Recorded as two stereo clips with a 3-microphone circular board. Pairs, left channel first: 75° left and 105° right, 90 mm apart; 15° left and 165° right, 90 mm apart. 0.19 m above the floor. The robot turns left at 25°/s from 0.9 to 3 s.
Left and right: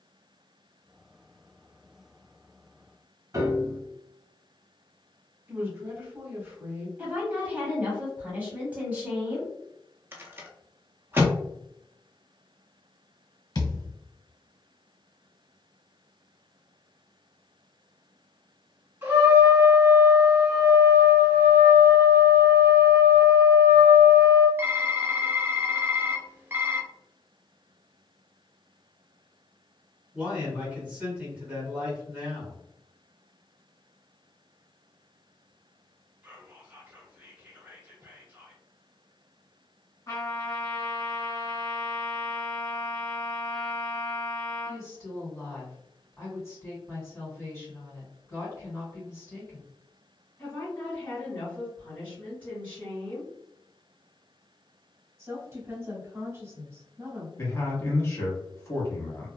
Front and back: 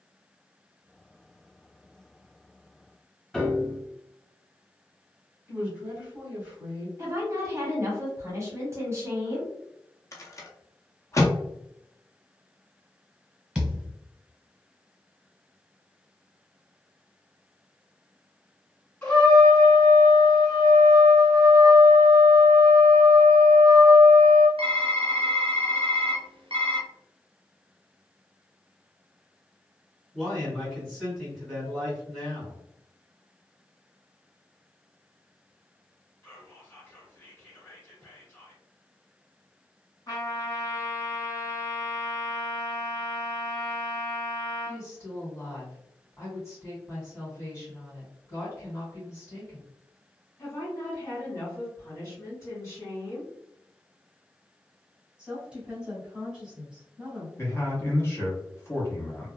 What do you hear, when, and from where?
3.3 s a piano: 65° right, 0.8 m
5.5 s a woman speaking: 115° right, 1.2 m
7.0 s a woman speaking: 160° right, 1.2 m
10.1 s a rattle: 40° right, 0.7 m
13.6 s a thud: 110° left, 1.3 m
19.0 s a trumpet: 50° right, 1.8 m
24.6 s typing on a keyboard: 170° right, 0.5 m
30.1 s a man speaking: 55° right, 1.8 m
36.2 s whispering: 45° right, 1.4 m
40.1 s a trumpet: 40° left, 1.9 m
44.6 s a woman speaking: 45° left, 1.9 m
50.4 s a woman speaking: 25° left, 1.6 m
55.2 s a woman speaking: 95° right, 1.4 m
57.4 s a man speaking: 45° left, 1.1 m